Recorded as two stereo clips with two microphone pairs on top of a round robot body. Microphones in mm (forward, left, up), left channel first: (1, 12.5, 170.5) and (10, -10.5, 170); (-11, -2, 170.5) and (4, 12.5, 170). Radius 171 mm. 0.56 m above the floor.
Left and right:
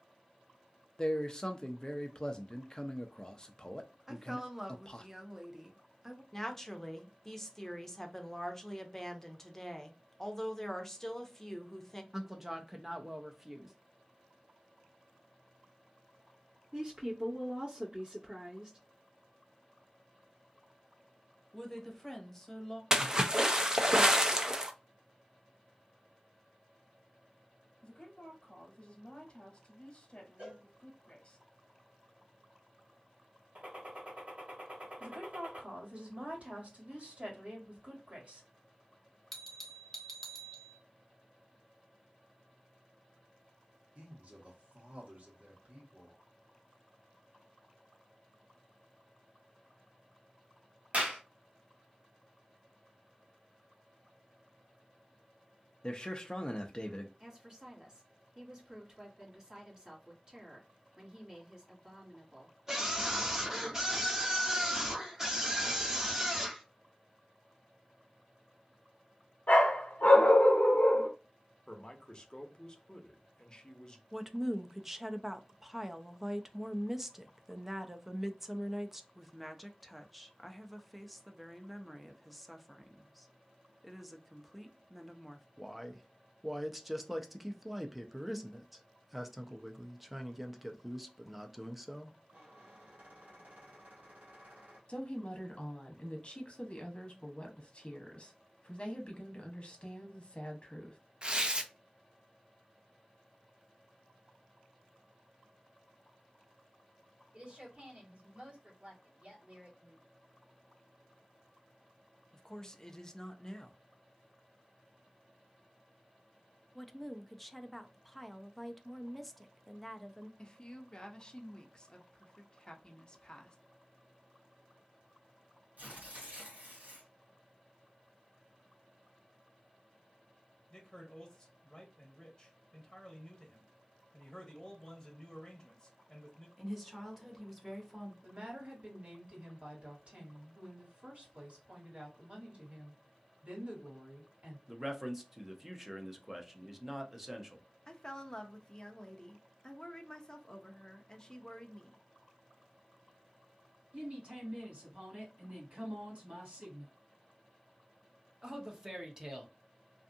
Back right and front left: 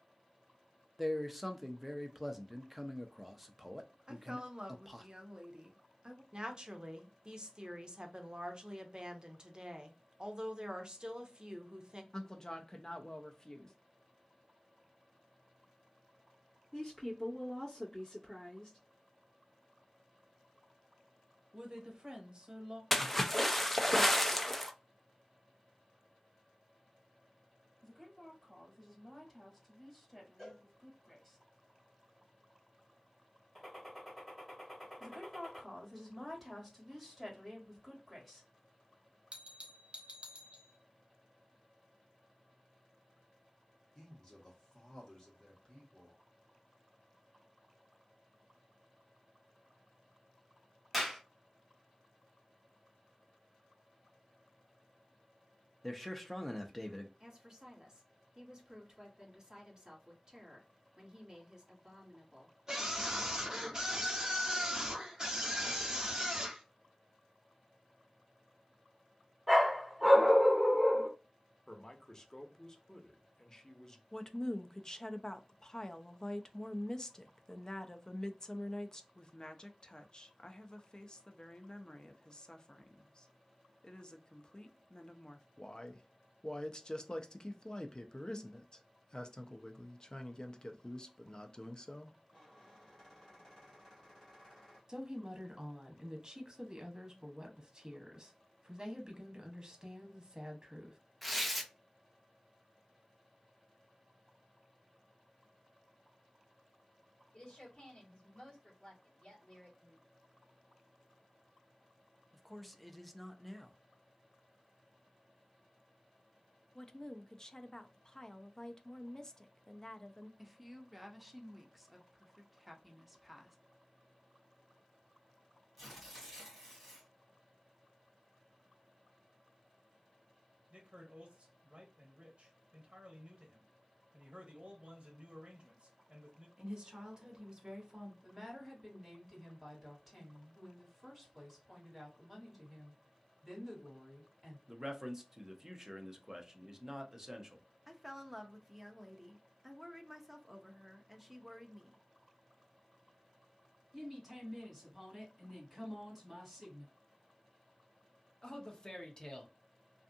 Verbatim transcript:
There is something very pleasant in coming across a poet. I fell in love with a young lady. Naturally, these theories have been largely abandoned today, although there are still a few who think Uncle John could not well refuse. These people will also be surprised. Were they the friends so long? The good Markov visits my house to live steadily with good grace. The good Markov visits my house to live steadily and with good grace. Kings are the fathers of their people. They're sure strong enough, David. As for Silas, he was proved to have been beside himself with terror when he made his abominable. Her microscope was hooded, and she was... What moon could shed about the pile a light more mystic than that of a midsummer night's... With magic touch, I have effaced the very memory of his sufferings. It is a complete metamorphosis. Why? Why, it's just like sticky flypaper, isn't it? Asked Uncle Wiggily, trying again to get loose, but not doing so. So he muttered on, and the cheeks of the others were wet with tears, for they had begun to understand the sad truth. It is Chopin in his most reflective yet lyric mood. Of course, it is not now. What moon could shed about the pile a light more mystic than that of a... A few ravishing weeks of perfect happiness passed. Nick heard oaths ripe and rich, entirely new to him, and he heard the old ones in new arrangements, and with new... In his childhood, he was very fond. The matter had been named to him by D'Artagnan, who in the first place pointed out the money to him, then the glory, and... The reference to the future in this question is not essential. I fell in love with the young lady. I worried myself over her, and she worried me. Give me ten minutes upon it, and then come on to my signal. Oh, the fairy tale.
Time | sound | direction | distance
1.0 | a man speaking | 125° left | 0.6 m
4.1 | a woman speaking | 10° left | 0.8 m
6.3 | a woman speaking | 45° left | 0.9 m
12.1 | a woman speaking | 125° right | 0.7 m
16.7 | a woman speaking | 60° right | 1.4 m
21.5 | a woman speaking | 45° left | 1.2 m
22.9 | a splash | 65° right | 0.7 m
27.8 | a woman speaking | 155° left | 1.4 m
30.4 | a cowbell | 70° right | 1.4 m
33.5 | a gunshot | 45° right | 1.9 m
35.0 | a woman speaking | 50° right | 2.0 m
39.3 | a bell | 30° left | 1.1 m
44.0 | a man speaking | 80° right | 1.4 m
50.9 | a clap | 45° right | 1.4 m
55.8 | a man speaking | 145° left | 0.6 m
57.2 | a woman speaking | 10° right | 1.7 m
62.7 | a scream | straight ahead | 1.4 m
69.5 | a dog barking | 135° left | 0.6 m
71.7 | a man speaking | 170° left | 0.8 m
74.1 | a woman speaking | 130° right | 0.6 m
79.2 | a woman speaking | 155° right | 0.7 m
85.6 | a man speaking | 145° right | 0.7 m
92.3 | a squeak | 60° right | 1.3 m
94.9 | a woman speaking | 90° left | 1.0 m
101.2 | tearing paper | 45° right | 0.8 m
107.3 | a woman speaking | 105° right | 1.5 m
112.3 | a man speaking | 140° left | 0.6 m
116.8 | a woman speaking | 160° right | 0.6 m
120.4 | a woman speaking | 125° left | 0.8 m
125.8 | tearing paper | 45° right | 1.9 m
130.7 | a man speaking | 45° left | 1.1 m
136.6 | a woman speaking | 20° left | 1.4 m
138.2 | a woman speaking | 40° right | 2 m
144.7 | a man speaking | straight ahead | 0.8 m
147.9 | a woman speaking | 110° left | 0.8 m
153.9 | a woman speaking | 50° right | 2 m
158.4 | a man speaking | 115° right | 1.1 m